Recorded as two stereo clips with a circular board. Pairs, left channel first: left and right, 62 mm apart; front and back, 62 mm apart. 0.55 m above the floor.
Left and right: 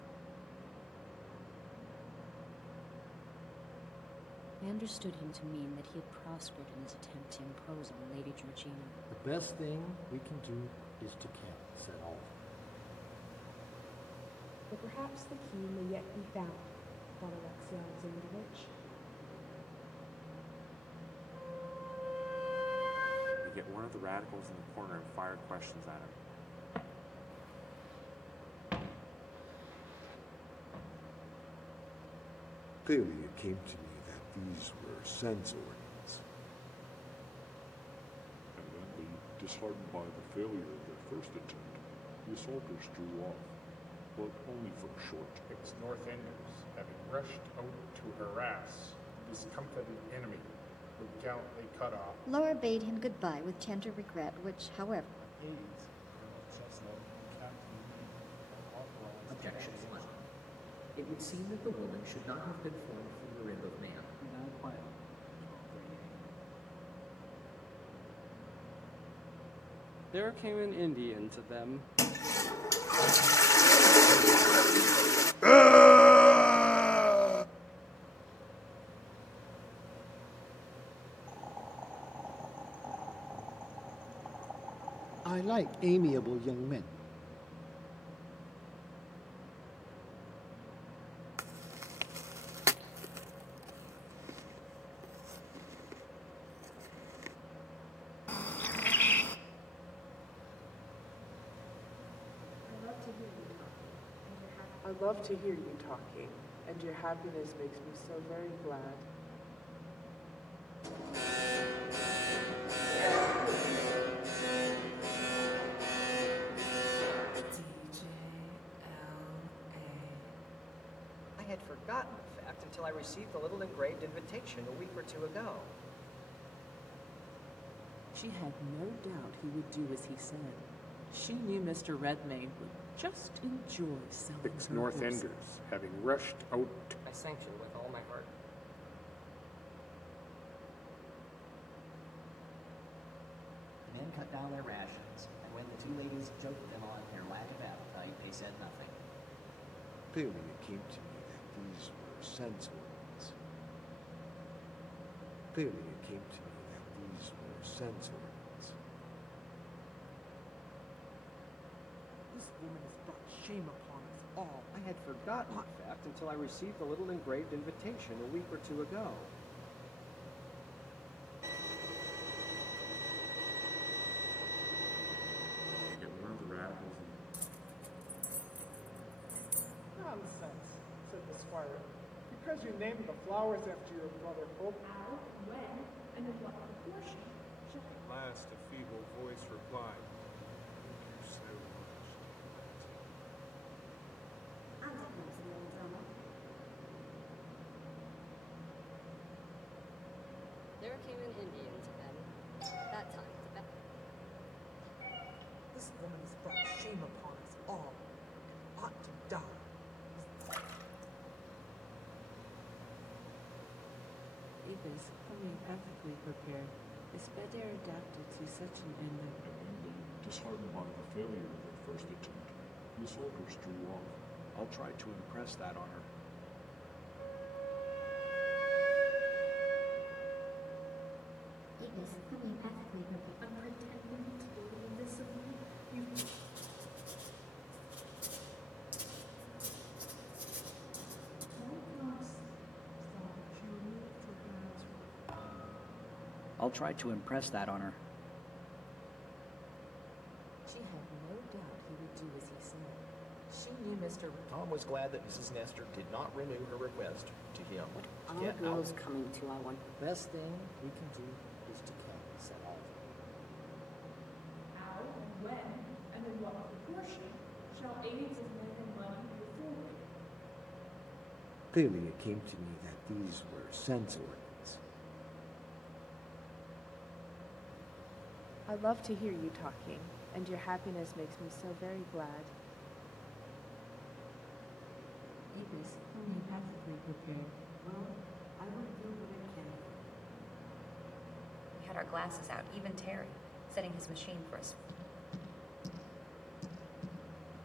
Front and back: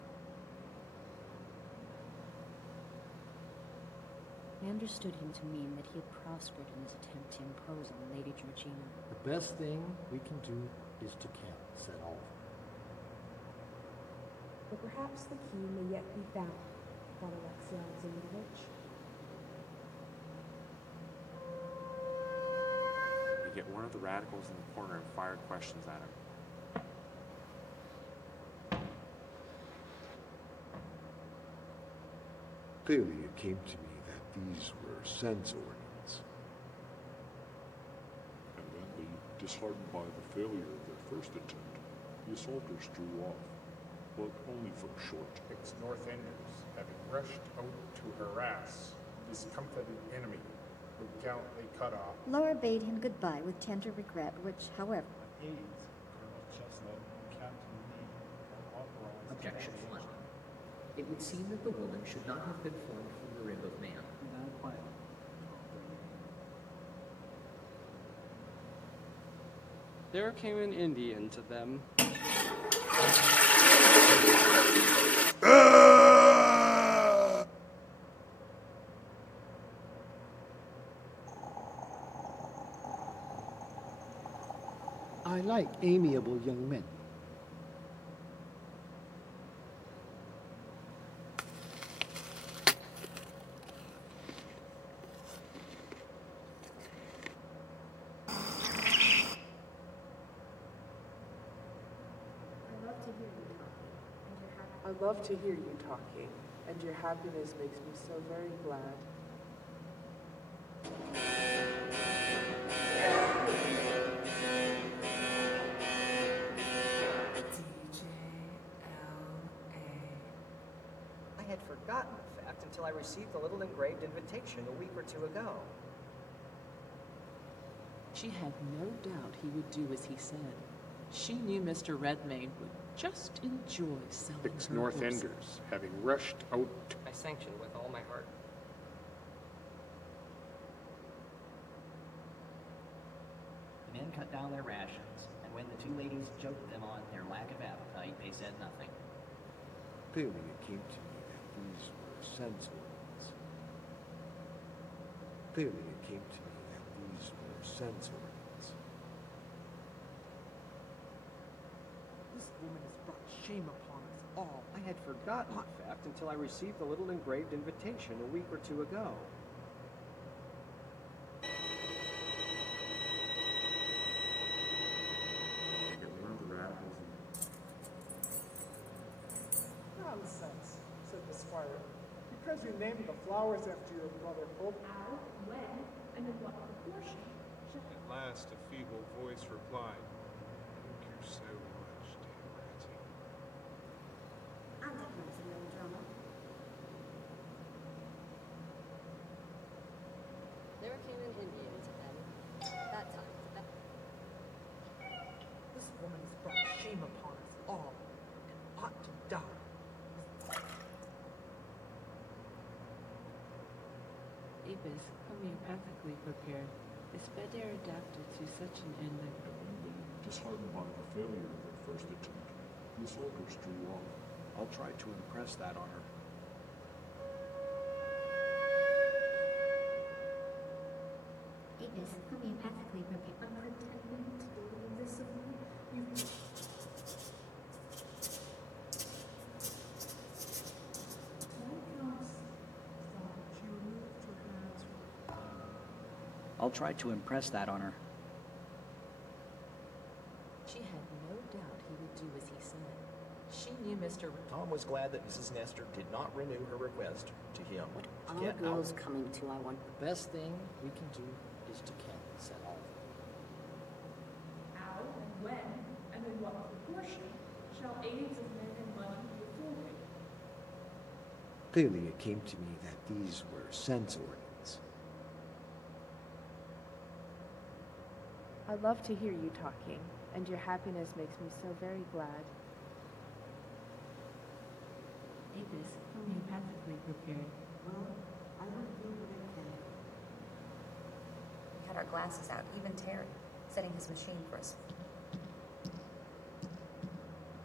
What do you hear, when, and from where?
4.6 s a woman speaking: 10° right, 0.7 m
9.1 s a man speaking: 45° left, 1.4 m
14.7 s a woman speaking: 165° right, 1.9 m
21.3 s a flute: 15° right, 4 m
23.4 s a man speaking: 80° right, 0.9 m
26.8 s footsteps: 175° left, 2 m; by 30.9 s 140° right, 4.5 m
32.9 s a man speaking: 125° left, 1.0 m
38.6 s a man speaking: 105° right, 1.0 m
45.5 s a man speaking: 155° right, 3.5 m
52.3 s a woman speaking: 10° right, 0.8 m
55.2 s a man speaking: 130° right, 2.5 m
59.3 s a man speaking: 135° right, 9 m
64.2 s a man speaking: straight behind, 4 m
70.1 s a man speaking: 65° right, 0.7 m
72.0 s a toilet flushing: 65° left, 0.6 m
75.4 s a shout: 105° left, 0.6 m
81.3 s boiling: 25° right, 9 m
85.2 s a man speaking: 160° left, 0.6 m
91.4 s chewing: 105° right, 0.5 m
98.3 s a bird: 150° left, 0.9 m
102.7 s a woman speaking: 55° right, 8.5 m
104.8 s a woman speaking: 160° left, 2 m
110.8 s an alarm: 120° right, 8 m
117.5 s a woman speaking: 60° right, 6 m
121.4 s a man speaking: 170° left, 2 m
128.2 s a woman speaking: 105° right, 1.0 m
134.4 s a man speaking: 110° left, 0.9 m
137.1 s a man speaking: 105° right, 1.8 m
143.9 s a man speaking: 120° right, 4.5 m
150.1 s a man speaking: 25° right, 0.7 m
155.5 s a man speaking: 140° right, 1.4 m
162.3 s a woman speaking: 45° right, 0.8 m
164.7 s a man speaking: 135° left, 0.8 m
171.4 s a violin: 70° right, 0.8 m
175.9 s a man speaking: 20° right, 8 m
177.3 s keys jangling: 150° right, 1.7 m
180.0 s a woman speaking: 25° right, 2 m
184.8 s a woman speaking: 130° right, 6.5 m
187.9 s a man speaking: 115° left, 1.4 m
194.8 s a woman speaking: 85° right, 8.5 m
200.8 s a man speaking: 175° right, 2 m
202.6 s a cat meowing: 80° right, 3.5 m
205.7 s a woman speaking: 120° right, 2 m
210.4 s a splash: 55° right, 4 m
214.7 s a woman speaking: 120° right, 1.5 m
219.4 s a man speaking: 165° right, 4 m
224.6 s a man speaking: 150° left, 1.2 m
227.2 s a flute: 170° right, 5.5 m
231.8 s a woman speaking: 90° right, 6 m
233.4 s a woman speaking: 40° right, 8 m
236.2 s writing: 155° right, 6.5 m
241.6 s a woman speaking: 105° right, 8.5 m
243.5 s a woman speaking: 145° right, 7 m
245.3 s a thud: 40° right, 8.5 m
246.6 s a man speaking: 55° left, 0.7 m
250.7 s a woman speaking: 80° right, 2.5 m
254.5 s a man speaking: 145° right, 1.9 m
257.9 s a woman speaking: 145° left, 1.3 m
259.9 s a man speaking: 80° right, 1.0 m
264.7 s a woman speaking: 100° right, 10 m
271.7 s a man speaking: 90° right, 0.8 m
278.7 s a woman speaking: 25° left, 0.7 m
285.5 s a woman speaking: 125° right, 4.5 m
287.8 s a man speaking: 35° right, 5.5 m
291.8 s a woman speaking: 15° right, 2.5 m
294.9 s tapping: 120° right, 8 m